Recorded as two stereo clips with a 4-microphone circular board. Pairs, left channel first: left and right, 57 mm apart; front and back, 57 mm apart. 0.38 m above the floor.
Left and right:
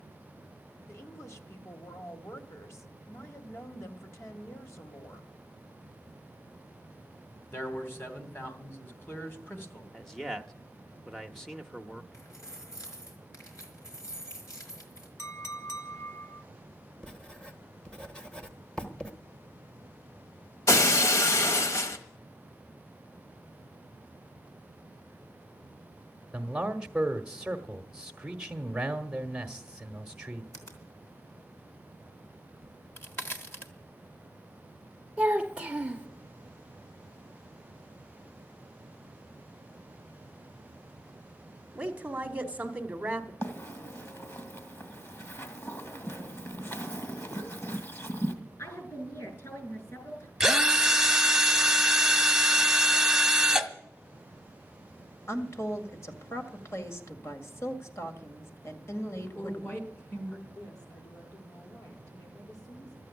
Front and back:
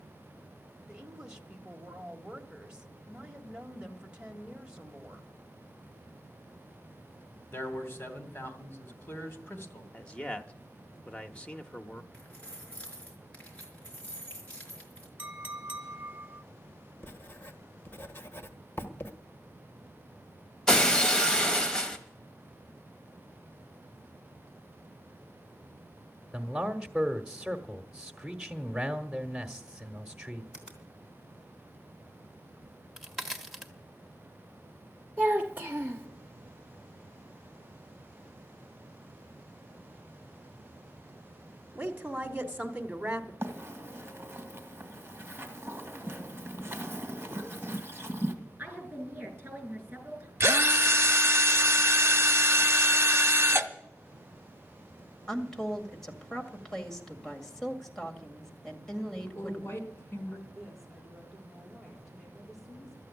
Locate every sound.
0.9 s a woman speaking: 110° left, 1.4 m
7.5 s a man speaking: 45° left, 2.5 m
9.9 s a man speaking: 20° left, 0.8 m
12.1 s keys jangling: 65° left, 4.5 m
15.2 s a clink: 125° left, 1.7 m
17.0 s writing: 25° left, 1.3 m
20.7 s breaking glass: 75° left, 1.1 m
26.3 s a man speaking: 140° right, 1.2 m
30.5 s a finger snap: 110° left, 3 m
32.6 s a crack: 95° left, 1.7 m
35.2 s a child speaking: 150° right, 0.7 m
41.8 s a woman speaking: 140° right, 1.2 m
43.4 s a bird: 130° left, 2 m
48.6 s a woman speaking: 125° left, 5.5 m
50.4 s a drill: 170° right, 0.9 m
55.3 s a woman speaking: 75° left, 2.0 m
59.1 s a woman speaking: 45° left, 3.5 m
60.5 s a woman speaking: 95° left, 8 m